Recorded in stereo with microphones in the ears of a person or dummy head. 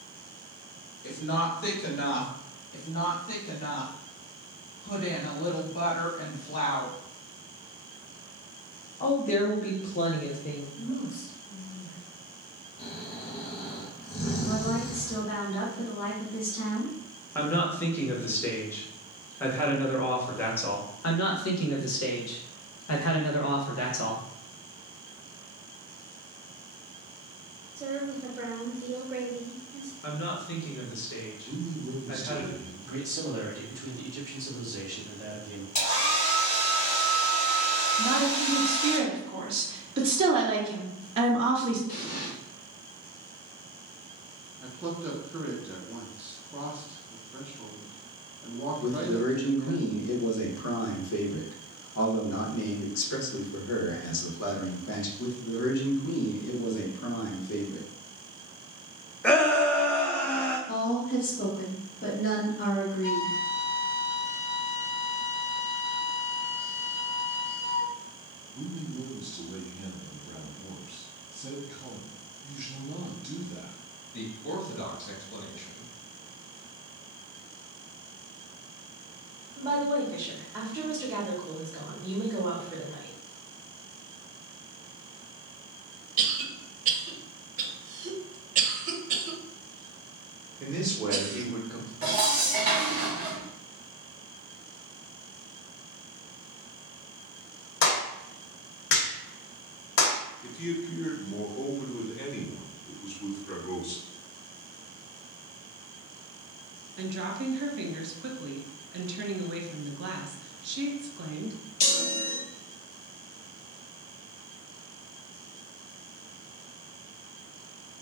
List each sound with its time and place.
1.0 s a woman speaking: 50° left (ahead or behind), 1.1 m
2.7 s a woman speaking: 40° left (ahead or behind), 1.2 m
9.0 s a woman speaking: 35° left (ahead or behind), 0.6 m
10.8 s a woman speaking: 50° left (ahead or behind), 0.9 m
12.8 s snoring: 30° left (ahead or behind), 0.5 m
14.4 s a woman speaking: 45° left (ahead or behind), 1.2 m
17.4 s a man speaking: 15° left (ahead or behind), 0.8 m
21.0 s a man speaking: 85° left, 0.8 m
27.8 s a woman speaking: 15° right (ahead or behind), 0.9 m
30.0 s a man speaking: 60° left (ahead or behind), 0.9 m
31.4 s a man speaking: 20° right (ahead or behind), 0.7 m
32.8 s a man speaking: 20° right (ahead or behind), 1.0 m
35.8 s a hair dryer: 35° left (ahead or behind), 1.3 m
38.0 s a woman speaking: 30° right (ahead or behind), 0.5 m
41.9 s an explosion: 50° left (ahead or behind), 1.1 m
44.6 s a man speaking: 10° right (ahead or behind), 0.6 m
48.8 s a man speaking: 75° left (ahead or behind), 0.7 m
55.2 s a man speaking: 50° left (ahead or behind), 0.8 m
59.2 s a shout: 5° left (ahead or behind), 0.5 m
60.7 s a woman speaking: 35° left (ahead or behind), 0.8 m
63.0 s a flute: 20° left (ahead or behind), 0.5 m
68.5 s a man speaking: 35° right (ahead or behind), 1.2 m
74.1 s a man speaking: 45° left (ahead or behind), 1.3 m
79.6 s a woman speaking: 20° right (ahead or behind), 0.7 m
86.2 s a cough: 45° right (ahead or behind), 0.8 m
90.6 s a man speaking: 20° right (ahead or behind), 0.9 m
92.0 s dishes clattering: 45° right (ahead or behind), 1.0 m
97.8 s a clap: 60° left (ahead or behind), 0.7 m
100.4 s a man speaking: 55° left (ahead or behind), 1.2 m
107.0 s a woman speaking: 60° right (ahead or behind), 0.8 m
111.8 s a chime: 50° left (ahead or behind), 0.7 m